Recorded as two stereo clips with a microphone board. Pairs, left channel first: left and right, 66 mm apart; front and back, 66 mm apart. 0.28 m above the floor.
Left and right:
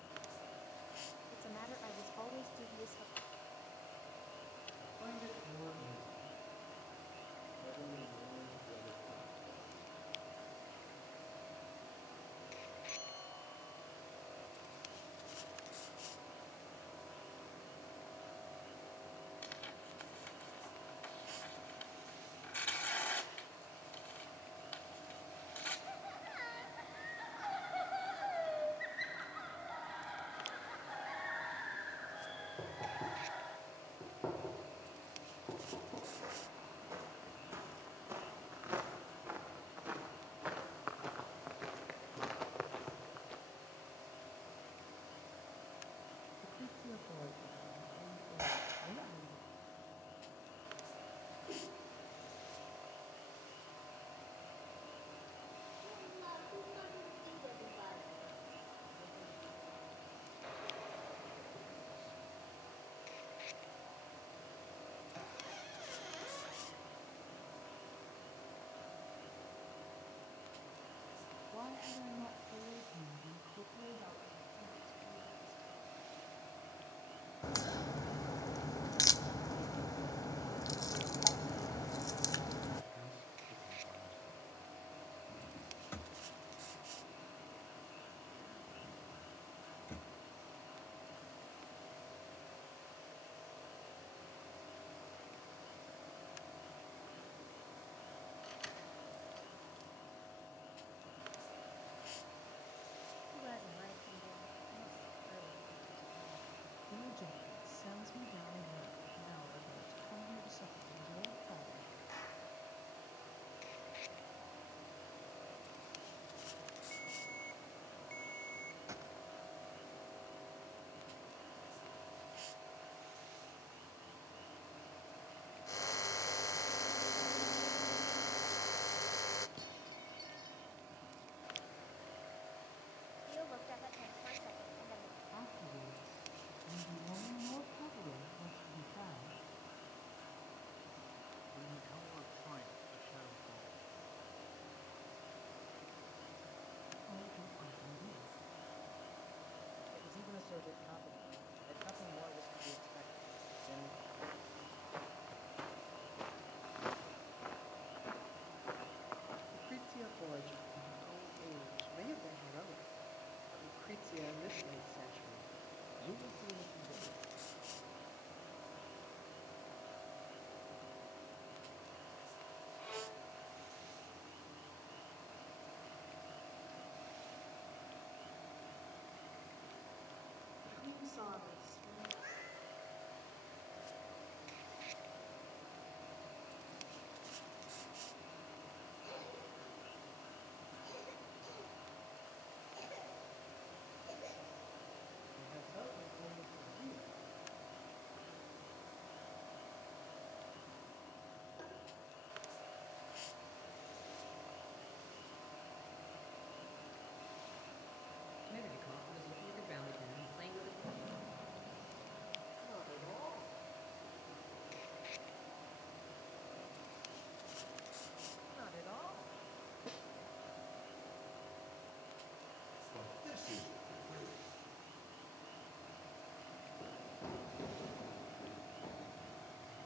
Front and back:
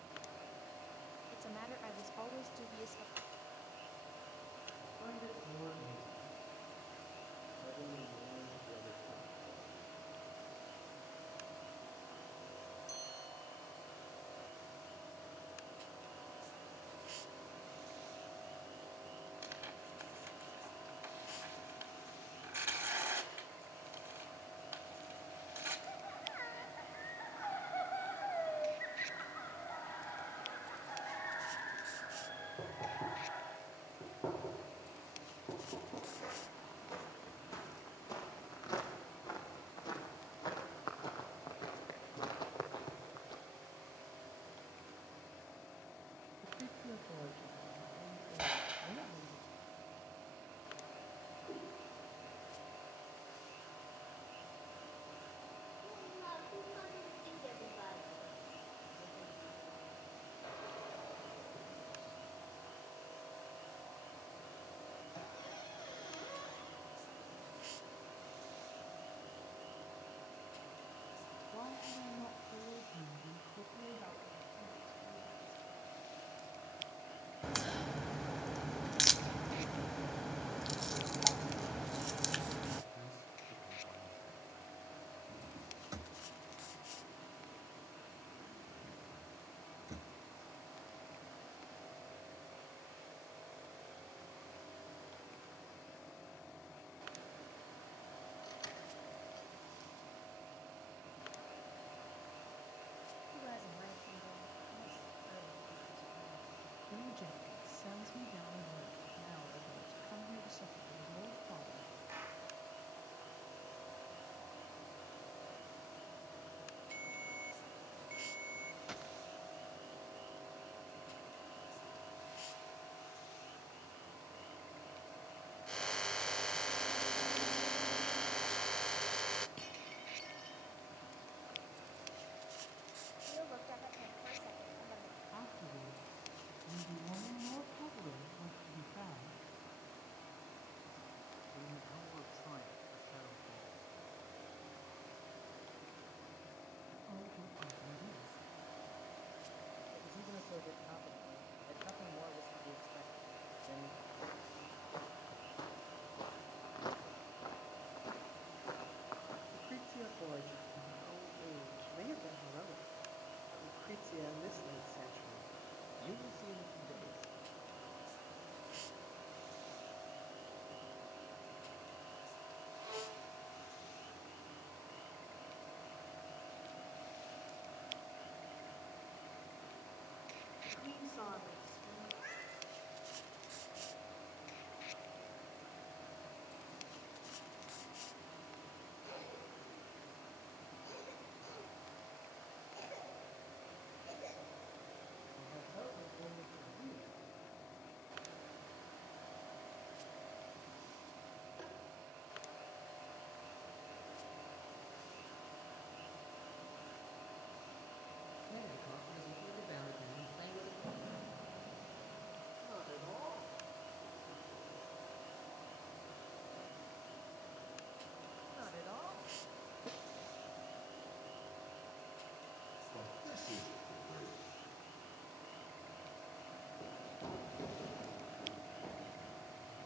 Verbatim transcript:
It's a matter I was always dubious about. Find it more amusing. Beverly warned the other players. Why had I not told him then quickly about the attempt to do that? In my opinion, the most thoroughly egotistical ever. Colonel Jenkins sends me down a note an hour ago to come here to supper with his old father. Afterwards, when the only more puzzling was to be found. During the hour of triumph, a shadow falls. Oh, how awful it is. It was even asserted confidently that nothing more was to be expected. Then... Lucrezia Borgia, in her old age, may have been heroic, but Lucrezia in this late century... You will see in a few days. The Queen saw me spin... I have no inkling of who it could be. Kennedy-Koff was looking at the ground again and playing with it. Not at all, Mister Jones. Not at all. But this is great.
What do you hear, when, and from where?
1.3 s a woman speaking: 85° left, 1.0 m
3.1 s a pop: 140° left, 0.7 m
4.8 s a man speaking: 5° right, 7 m
7.5 s a man speaking: 100° left, 8.5 m
12.9 s a bell: 35° left, 3.5 m
19.4 s tearing paper: 140° left, 2 m
25.9 s laughter: straight ahead, 1.7 m
32.6 s knocking: 30° left, 10 m
36.0 s footsteps: 45° right, 7.5 m; by 43.4 s 15° left, 4 m
46.4 s a woman speaking: 115° left, 1.7 m
48.4 s a gunshot: 105° right, 2 m
51.5 s a whoosh: 55° right, 10 m
55.8 s a woman speaking: 60° right, 8 m
60.4 s a drill: 5° right, 5.5 m
65.1 s a squeak: straight ahead, 4 m
71.5 s a woman speaking: 15° right, 1.9 m
73.7 s a woman speaking: 65° right, 6.5 m
77.4 s a crack: 85° left, 0.5 m
82.9 s a man speaking: 25° right, 2.5 m
85.3 s a drawer: 145° left, 1.1 m
98.4 s keys jangling: 5° left, 3 m
103.3 s a woman speaking: 20° left, 1.8 m
106.9 s a woman speaking: 100° left, 2 m
112.1 s a clap: 120° left, 2 m
116.9 s a ringtone: 145° left, 0.8 m
118.9 s a gunshot: 100° right, 0.7 m
125.7 s a drill: 75° left, 0.5 m
129.6 s dishes clattering: 75° right, 5.5 m
133.3 s a woman speaking: 160° left, 1.5 m
135.3 s a woman speaking: 60° left, 2.5 m
141.5 s a man speaking: 25° left, 1.8 m
147.1 s a woman speaking: 145° left, 2.5 m
149.9 s a man speaking: 160° right, 1.0 m
154.0 s footsteps: 35° right, 2 m; by 159.4 s 40° left, 3 m
159.5 s a woman speaking: 155° right, 1.2 m
166.0 s a man speaking: 85° left, 4.5 m
172.8 s a violin: 160° left, 0.5 m
180.7 s a woman speaking: 70° right, 3.5 m
182.1 s a cat meowing: 50° right, 10 m
189.0 s a cough: 50° left, 4.5 m
195.4 s a man speaking: 10° right, 6.5 m
201.6 s tapping: 70° left, 6.5 m
208.5 s a man speaking: 10° left, 5.5 m
210.8 s a door slam: 125° right, 1.5 m
212.6 s a man speaking: 100° left, 9 m
218.5 s a man speaking: 145° left, 1.1 m
219.9 s a snare drum: 130° right, 1.2 m
222.9 s a man speaking: 20° right, 7 m
226.8 s running footsteps: 20° left, 1.3 m; by 229.9 s 90° left, 2.5 m